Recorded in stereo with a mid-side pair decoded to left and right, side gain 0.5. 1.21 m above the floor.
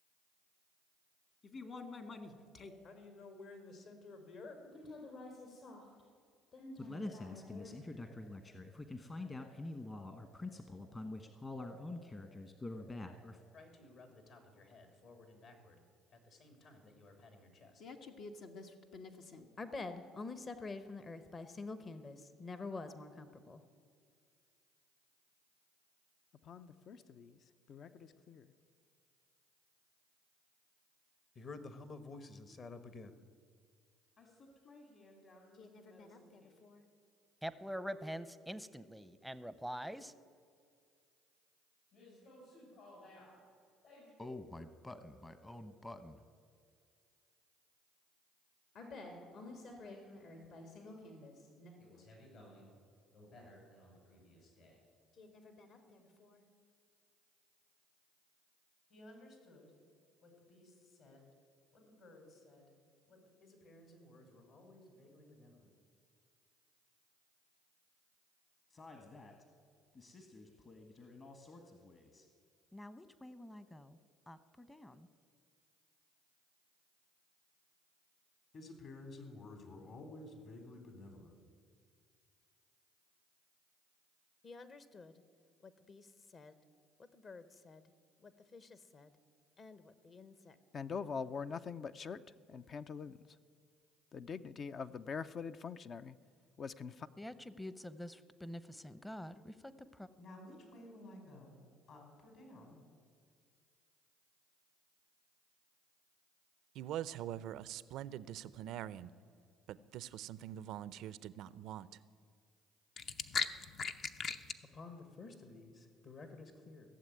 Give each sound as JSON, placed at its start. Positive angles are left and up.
{"t": 1.4, "sound": "a man speaking", "azimuth_deg": 45, "distance_m": 2.0}
{"t": 2.8, "sound": "a man speaking", "azimuth_deg": 65, "distance_m": 3.5}
{"t": 4.6, "sound": "a woman speaking", "azimuth_deg": 45, "distance_m": 4.0}
{"t": 6.8, "sound": "a man speaking", "azimuth_deg": 25, "distance_m": 1.2}
{"t": 13.5, "sound": "a man speaking", "azimuth_deg": 65, "distance_m": 3.0}
{"t": 17.8, "sound": "a woman speaking", "azimuth_deg": 70, "distance_m": 1.3}
{"t": 19.6, "sound": "a woman speaking", "azimuth_deg": 35, "distance_m": 0.9}
{"t": 26.3, "sound": "a man speaking", "azimuth_deg": 55, "distance_m": 0.7}
{"t": 31.4, "sound": "a man speaking", "azimuth_deg": 45, "distance_m": 1.3}
{"t": 34.2, "sound": "a woman speaking", "azimuth_deg": 50, "distance_m": 2.5}
{"t": 35.5, "sound": "a woman speaking", "azimuth_deg": 60, "distance_m": 2.0}
{"t": 37.4, "sound": "a man speaking", "azimuth_deg": 0, "distance_m": 0.7}
{"t": 41.9, "sound": "a woman speaking", "azimuth_deg": 70, "distance_m": 7.5}
{"t": 44.2, "sound": "a man speaking", "azimuth_deg": 15, "distance_m": 0.9}
{"t": 48.8, "sound": "a woman speaking", "azimuth_deg": 65, "distance_m": 2.5}
{"t": 51.8, "sound": "a man speaking", "azimuth_deg": 65, "distance_m": 6.5}
{"t": 55.1, "sound": "a woman speaking", "azimuth_deg": 65, "distance_m": 2.5}
{"t": 58.9, "sound": "a woman speaking", "azimuth_deg": 60, "distance_m": 5.0}
{"t": 63.4, "sound": "a man speaking", "azimuth_deg": 65, "distance_m": 4.0}
{"t": 68.7, "sound": "a man speaking", "azimuth_deg": 40, "distance_m": 1.7}
{"t": 72.7, "sound": "a woman speaking", "azimuth_deg": 15, "distance_m": 0.9}
{"t": 78.5, "sound": "a man speaking", "azimuth_deg": 55, "distance_m": 3.5}
{"t": 84.4, "sound": "a woman speaking", "azimuth_deg": 40, "distance_m": 1.1}
{"t": 90.7, "sound": "a man speaking", "azimuth_deg": 45, "distance_m": 0.5}
{"t": 97.2, "sound": "a woman speaking", "azimuth_deg": 10, "distance_m": 0.7}
{"t": 100.2, "sound": "a woman speaking", "azimuth_deg": 60, "distance_m": 5.0}
{"t": 106.8, "sound": "a man speaking", "azimuth_deg": -70, "distance_m": 0.5}
{"t": 113.0, "sound": "chewing", "azimuth_deg": 50, "distance_m": 0.7}
{"t": 114.6, "sound": "a man speaking", "azimuth_deg": 55, "distance_m": 1.9}